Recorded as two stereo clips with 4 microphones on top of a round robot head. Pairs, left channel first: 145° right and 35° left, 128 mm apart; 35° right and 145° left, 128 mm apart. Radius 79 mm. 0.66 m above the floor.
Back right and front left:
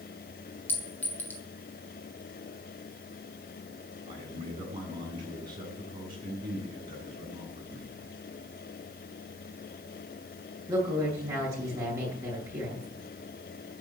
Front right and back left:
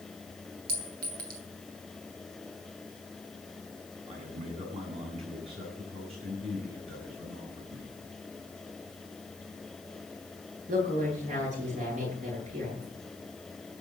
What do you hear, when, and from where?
0.7 s a clink: 140° left, 3 m
4.1 s a man speaking: 95° left, 8.5 m
10.7 s a woman speaking: 105° left, 10 m